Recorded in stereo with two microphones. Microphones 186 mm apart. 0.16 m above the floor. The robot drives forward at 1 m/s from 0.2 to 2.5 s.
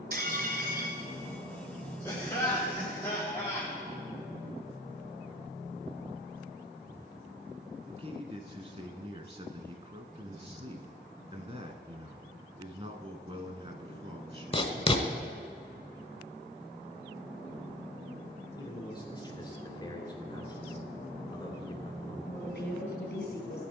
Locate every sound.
0.1 s dishes clattering: 55° right (ahead or behind), 1.3 m; by 1.0 s 50° right (ahead or behind), 1.3 m
2.0 s laughter: 15° left (ahead or behind), 4.5 m; by 3.8 s 10° left (ahead or behind), 5 m
7.9 s a man speaking: 35° right (ahead or behind), 1.3 m
14.5 s writing: 30° left (ahead or behind), 0.9 m
18.6 s a man speaking: 20° left (ahead or behind), 2 m
22.3 s a woman speaking: 65° left (ahead or behind), 3.5 m